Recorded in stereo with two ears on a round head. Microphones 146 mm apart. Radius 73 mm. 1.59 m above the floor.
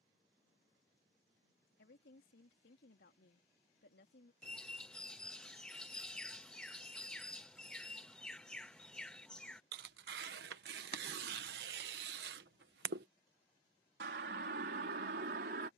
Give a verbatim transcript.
Everything seemed thinking about me, but nothing...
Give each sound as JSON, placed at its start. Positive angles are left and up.
{"t": 1.8, "sound": "a woman speaking", "side_deg": 70}
{"t": 4.4, "sound": "a bird", "side_deg": 5}
{"t": 9.7, "sound": "tearing paper", "side_deg": -65}
{"t": 14.0, "sound": "a siren", "side_deg": -75}